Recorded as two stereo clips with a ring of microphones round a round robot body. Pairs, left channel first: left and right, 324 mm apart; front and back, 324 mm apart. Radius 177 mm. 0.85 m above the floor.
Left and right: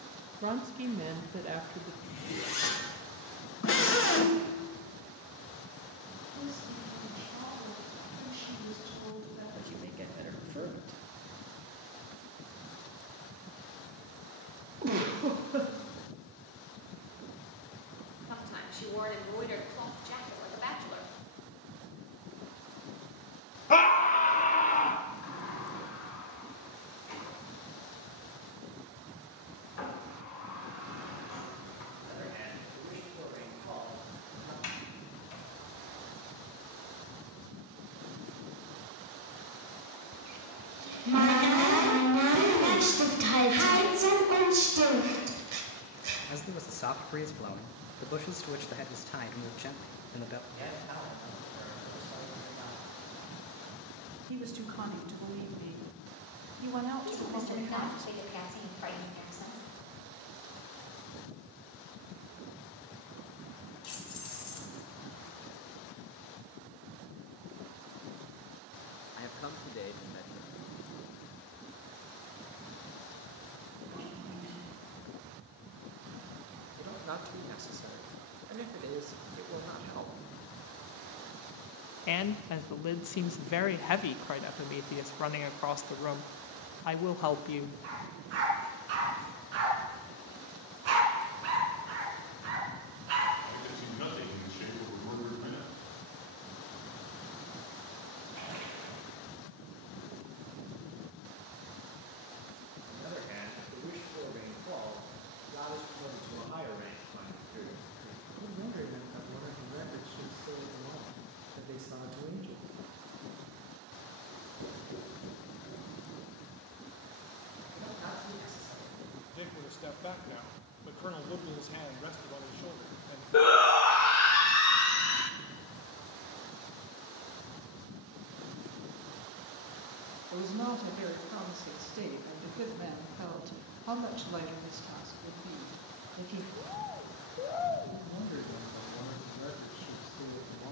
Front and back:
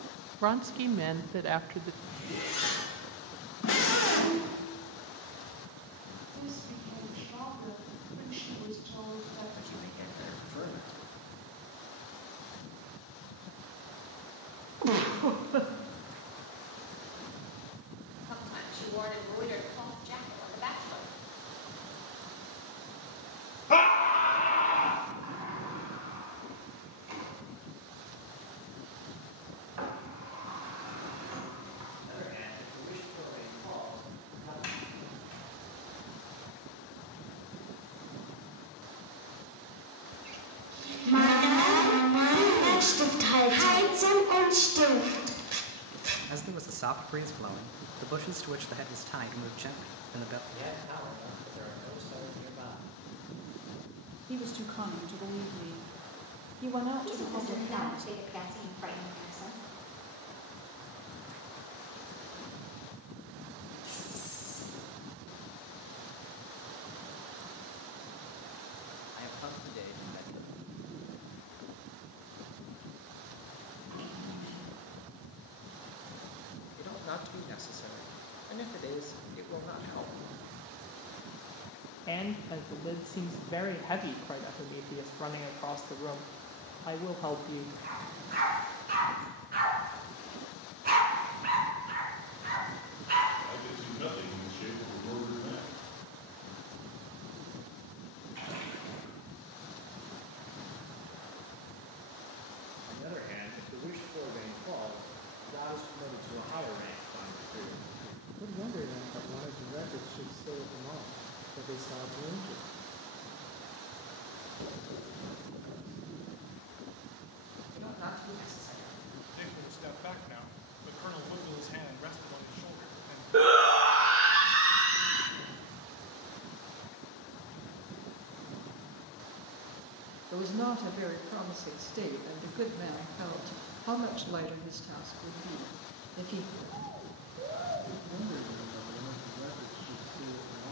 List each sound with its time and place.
0.4 s a woman speaking: 160° right, 0.5 m
2.0 s a zipper: 75° left, 2 m
3.6 s a scream: 45° left, 1.5 m
6.3 s a woman speaking: 155° right, 3.5 m
9.6 s a man speaking: 25° right, 1.5 m
14.8 s a giggle: 160° right, 1.0 m
18.3 s a woman speaking: 50° left, 2.5 m
23.7 s a scream: 45° left, 0.5 m
25.2 s a sliding door: 150° left, 3 m
31.9 s a man speaking: 145° right, 6 m
34.6 s a sliding door: 55° left, 2 m
40.1 s a cupboard door: 140° right, 1.1 m
46.3 s a man speaking: 145° left, 0.5 m
50.5 s a man speaking: 110° right, 4 m
54.3 s a woman speaking: 105° right, 1.5 m
57.0 s a woman speaking: 90° left, 2.5 m
63.8 s keys jangling: 80° left, 1.6 m
69.2 s a man speaking: 35° left, 0.8 m
73.8 s a drawer: 155° right, 5 m
76.8 s a man speaking: 50° right, 1.2 m
82.1 s a woman speaking: 75° left, 0.5 m
87.8 s a dog barking: 115° right, 3 m
93.4 s a man speaking: 75° left, 3 m
98.3 s a splash: 135° right, 2.5 m
102.9 s a man speaking: 130° right, 1.2 m
108.4 s a man speaking: 105° right, 1.0 m
114.3 s writing: 135° right, 3 m
117.7 s a man speaking: 145° right, 2.0 m
119.3 s a man speaking: 15° left, 1.2 m
123.3 s a shout: 130° left, 0.5 m
130.3 s a woman speaking: 135° right, 1.3 m
136.6 s a bird: 115° left, 0.7 m
137.9 s a man speaking: 120° left, 1.0 m